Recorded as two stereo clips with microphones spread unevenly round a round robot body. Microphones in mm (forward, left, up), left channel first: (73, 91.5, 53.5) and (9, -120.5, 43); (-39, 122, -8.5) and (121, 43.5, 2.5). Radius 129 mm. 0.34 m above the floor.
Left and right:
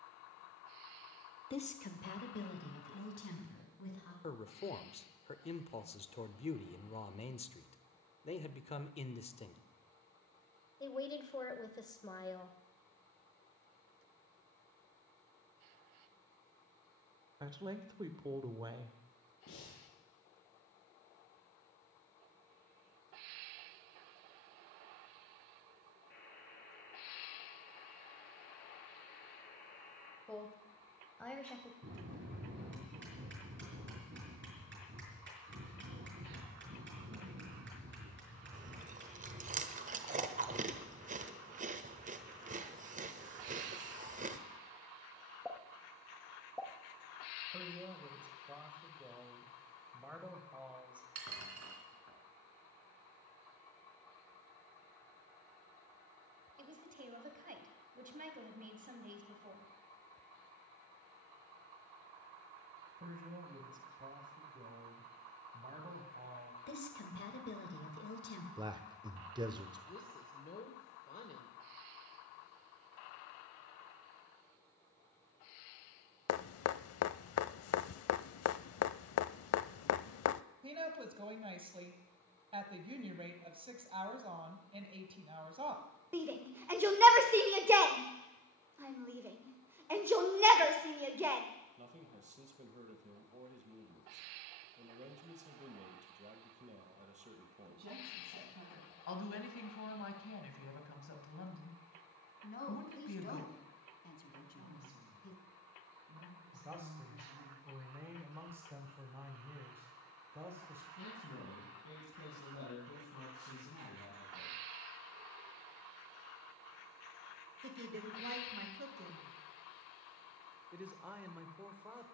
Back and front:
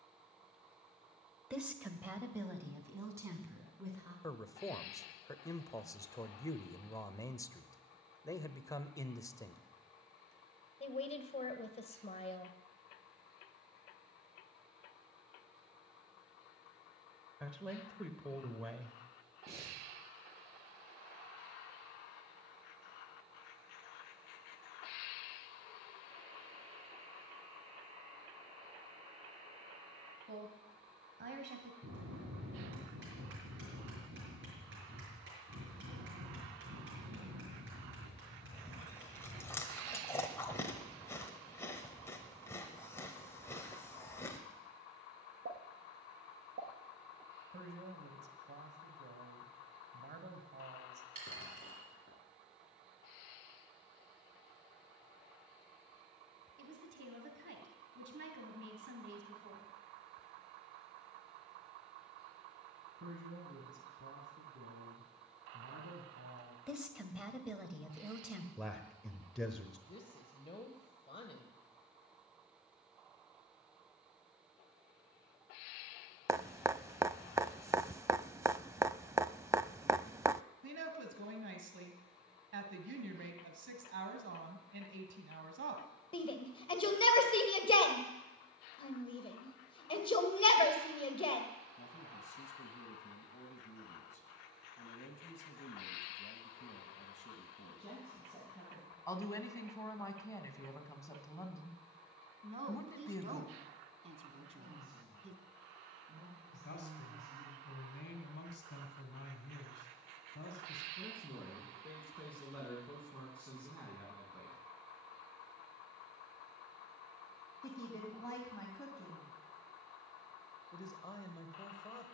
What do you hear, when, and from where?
1.5 s a woman speaking: 60° left, 1.2 m; by 4.1 s 45° left, 4.5 m
4.2 s a man speaking: 110° left, 0.9 m
10.8 s a woman speaking: 140° left, 1.5 m
17.4 s a woman speaking: 110° right, 0.8 m
19.5 s breathing: 45° left, 9 m
26.1 s a buzzer: 30° left, 6.5 m
30.3 s a woman speaking: 10° right, 1.8 m
31.8 s a bell: 70° right, 6 m
38.5 s chewing: 140° right, 1.0 m
45.5 s a pop: 15° right, 4.5 m
47.5 s a man speaking: 25° right, 1.9 m
51.1 s dishes clattering: 90° right, 3 m
56.6 s a woman speaking: 60° right, 3 m
63.0 s a man speaking: 55° right, 2.5 m
66.7 s a woman speaking: 60° left, 1.9 m
68.6 s a man speaking: 120° right, 1.0 m
69.9 s a woman speaking: 115° left, 1.7 m
76.3 s dripping: 50° left, 0.5 m
80.6 s a woman speaking: 45° right, 2 m
86.1 s a shout: 175° right, 1.7 m
91.8 s a man speaking: 160° right, 1.5 m
97.7 s a woman speaking: 115° right, 9.5 m
99.1 s a woman speaking: 85° left, 3 m
102.4 s a woman speaking: 25° left, 3 m
104.3 s a woman speaking: 100° right, 7.5 m
106.5 s a man speaking: straight behind, 1.8 m
111.0 s a man speaking: 70° left, 4 m
117.6 s a woman speaking: 135° right, 2.5 m
120.7 s a man speaking: straight behind, 1.6 m